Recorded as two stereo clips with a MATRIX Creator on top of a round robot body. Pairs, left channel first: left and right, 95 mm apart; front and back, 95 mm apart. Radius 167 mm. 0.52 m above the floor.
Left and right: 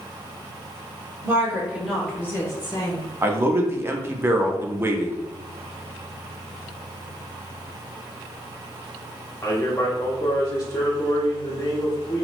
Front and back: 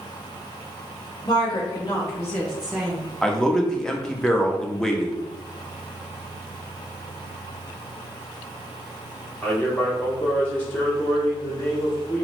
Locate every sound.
1.2 s a woman speaking: 25° right, 1.5 m; by 3.0 s 105° left, 1.3 m
3.2 s a man speaking: 75° right, 0.7 m
9.4 s a man speaking: 60° left, 1.3 m